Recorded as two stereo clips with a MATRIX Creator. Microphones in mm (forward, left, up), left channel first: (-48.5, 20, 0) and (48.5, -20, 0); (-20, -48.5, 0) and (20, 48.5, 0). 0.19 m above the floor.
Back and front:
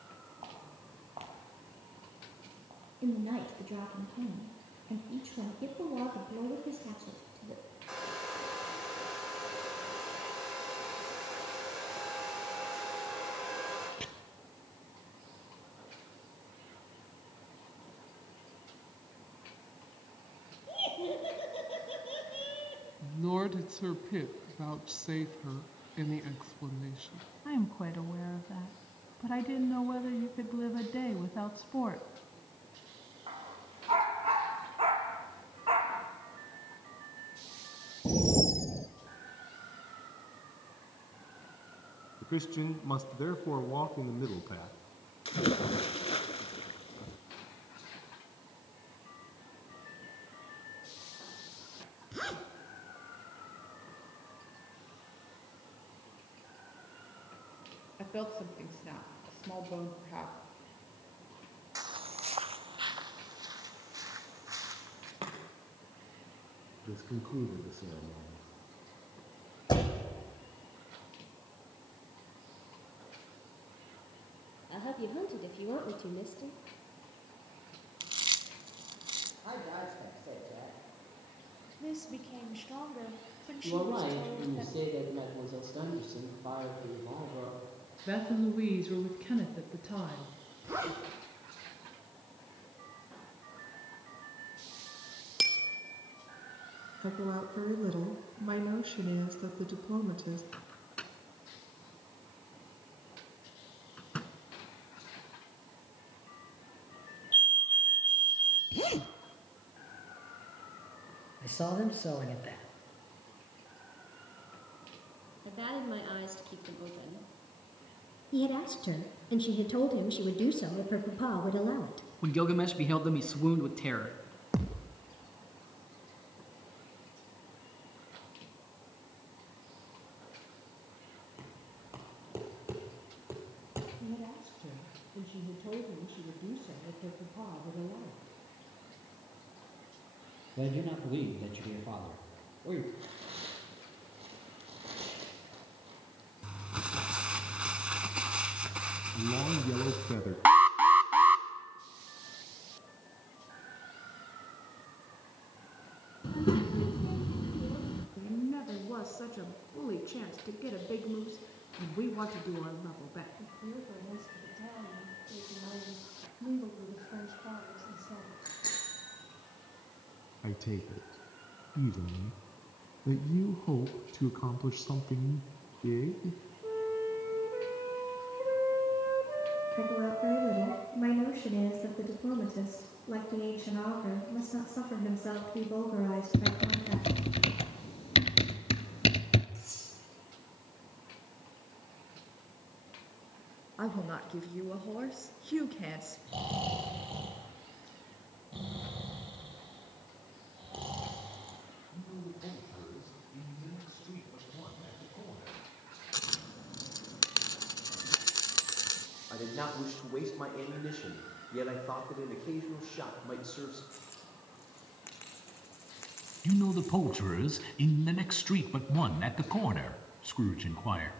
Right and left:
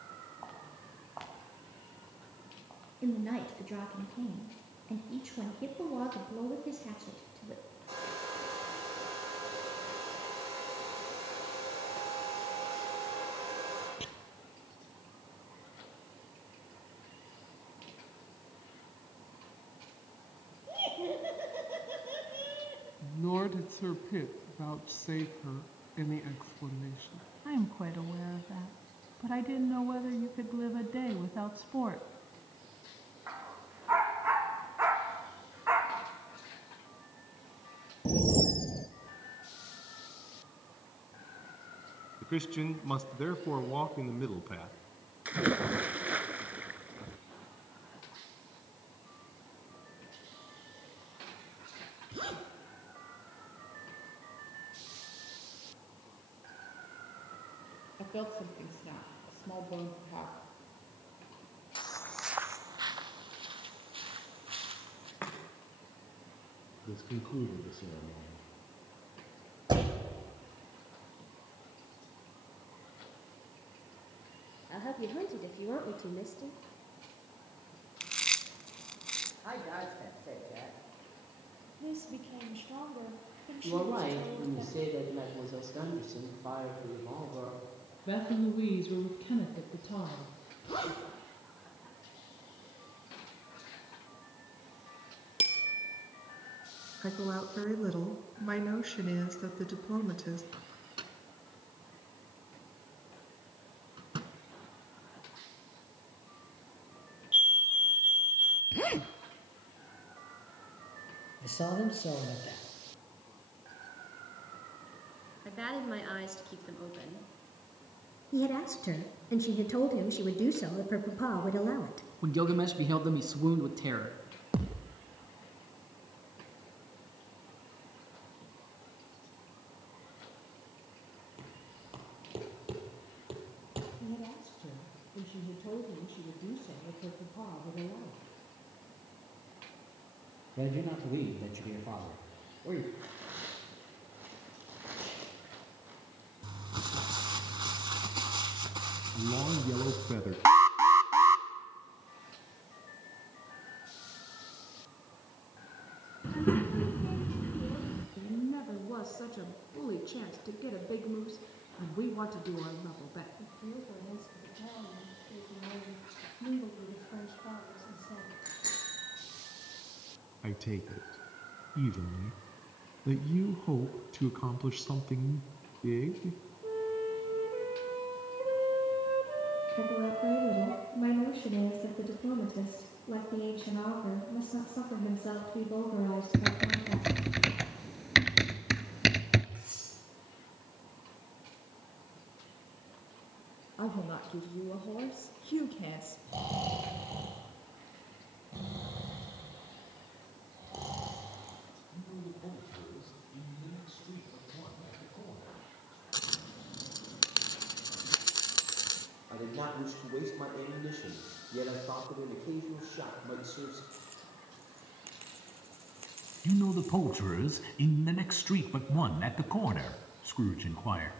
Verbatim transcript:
In the night the dragon came, and each one hit the log a blow with his hatchet to the Nor did Sir Pitt vouchsafe her any explanation. I am quite aware of that, but I didn't know whether you could live a day without sport. The Christian must therefore walk in the middle path. I felt something snap, a small bone perhaps. This concluded the ceremony. I'll help you hunt it if you want me to, mister. I doubt that said that. This became stronger. You are right when you say that Mademoiselle Stangerson fired her revolver. Beth and Louise were with Kenneth at the time. I go out very little. My notion is that the diplomatist I saw them sewing at that. I batted my eyes to keep them open. He had asked her, and she had told him she would do so if her papa would allow it. When Gilgamesh beheld them, he swooned with terror. He had asked her, and she had told him she would do so if her papa would allow it. But I do not believe that you be your father, or your... A long yellow feather. There never was such a bully chance to get a big moose, and we want to do our level best. The Clearford entered the town on breaking wind, mingled with the French guards, and said, I take it, evenly, that you hope to accomplish something big? I go out very little. My notion is that the diplomatist, like the ancient augur, must not suffer himself to be vulgarized by contact. I will not give you a horse. You can't. New vultures in the next street but one at the corner. I did not wish to waste my ammunition, yet I thought that an occasional shot might serve. You know the poulterers in the next street but one at the corner? Scrooge inquired.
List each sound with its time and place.
0.4 s footsteps: 20° right, 5.5 m; by 2.9 s 30° right, 7.5 m
3.0 s a woman speaking: 15° right, 4 m
7.9 s a hair dryer: 60° left, 10 m
14.0 s chopping: 120° right, 1.9 m
20.7 s laughter: 135° left, 5 m
23.0 s a woman speaking: 90° right, 1.0 m
27.4 s a woman speaking: 110° left, 1.1 m
33.3 s a dog barking: straight ahead, 3.5 m
38.0 s a whoosh: 140° right, 0.8 m
42.2 s a man speaking: 165° left, 1.5 m
45.2 s a splash: 140° left, 0.6 m
52.1 s a zipper: 70° left, 2.5 m
58.0 s a woman speaking: 125° right, 4.5 m
61.8 s footsteps: 80° right, 0.7 m; by 65.1 s 40° left, 4.5 m
65.2 s chopping: 45° right, 7 m
66.8 s a man speaking: 80° right, 3 m
69.7 s a door slam: 110° left, 6.5 m
74.7 s a woman speaking: 170° right, 3.5 m
78.0 s chewing: 35° right, 0.6 m
79.4 s a woman speaking: straight ahead, 10 m
81.8 s a woman speaking: 65° left, 5 m
83.6 s a woman speaking: 10° left, 8 m
88.1 s a woman speaking: 100° right, 3.5 m
90.6 s a zipper: 85° right, 9 m
95.4 s a bell: 110° right, 3 m
97.0 s a woman speaking: 20° right, 3 m
100.5 s a microwave: 80° left, 1.5 m
107.3 s a fire alarm: 120° left, 2 m
108.7 s a zipper: 170° left, 0.6 m
111.4 s a man speaking: 130° right, 3.5 m
115.5 s a woman speaking: 15° right, 3 m
118.3 s a woman speaking: 170° right, 3 m
122.2 s a man speaking: 80° left, 2 m
124.5 s a thud: 35° left, 2.5 m
131.4 s knocking: 40° left, 4.5 m
134.0 s a woman speaking: 65° right, 4 m
140.6 s a man speaking: 10° left, 5 m
142.9 s tearing paper: 5° right, 4.5 m
146.4 s crumpling: 55° left, 1.0 m
149.2 s a man speaking: 115° left, 1.3 m
150.4 s an alarm: 35° left, 0.9 m
156.2 s a child speaking: straight behind, 1.4 m
158.2 s a woman speaking: 150° right, 2.5 m
163.4 s a woman speaking: 70° right, 7 m
168.4 s a bicycle bell: 115° left, 7 m
170.4 s a man speaking: 155° left, 1.3 m
176.6 s a flute: 40° left, 3 m
179.8 s a woman speaking: 140° right, 3.5 m
186.3 s typing on a keyboard: 155° left, 0.6 m
189.6 s cutlery clinking: 145° left, 7 m
193.8 s a woman speaking: 110° right, 2.5 m
196.3 s snoring: 10° left, 5.5 m
201.9 s a man speaking: 140° right, 7.5 m
206.1 s a dropped coin: 155° right, 0.6 m
209.3 s a man speaking: 75° left, 7.5 m
213.9 s a dropped coin: 90° left, 4.5 m
216.4 s a man speaking: 135° right, 1.6 m